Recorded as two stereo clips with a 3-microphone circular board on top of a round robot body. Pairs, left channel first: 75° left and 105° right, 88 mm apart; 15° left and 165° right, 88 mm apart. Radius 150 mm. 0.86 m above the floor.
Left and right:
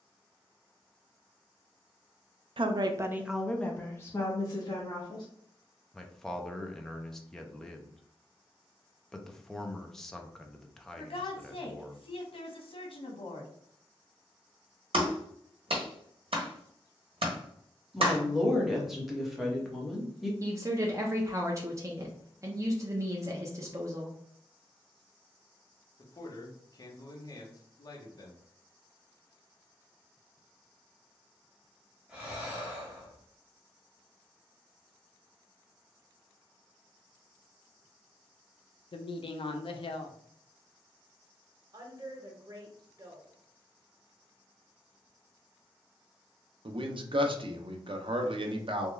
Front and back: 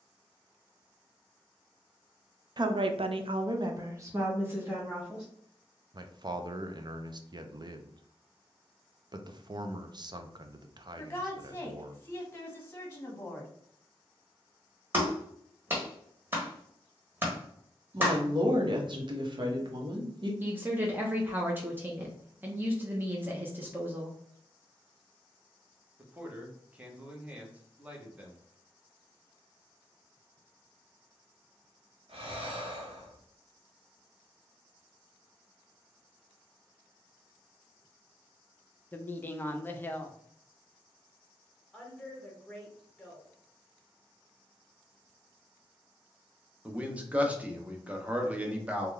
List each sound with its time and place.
2.6 s a woman speaking: 125° right, 0.6 m; by 5.2 s 125° left, 1.7 m
5.9 s a man speaking: 160° left, 0.6 m
11.0 s a woman speaking: 80° left, 1.4 m
14.9 s a clap: 100° right, 1.1 m
17.9 s a woman speaking: 165° left, 1.0 m
20.4 s a woman speaking: 115° right, 0.8 m
26.0 s a man speaking: 120° left, 1.0 m
32.1 s breathing: 175° left, 1.0 m
38.9 s a woman speaking: 85° left, 0.7 m
41.7 s a woman speaking: 65° right, 1.1 m
46.6 s a man speaking: 90° right, 0.7 m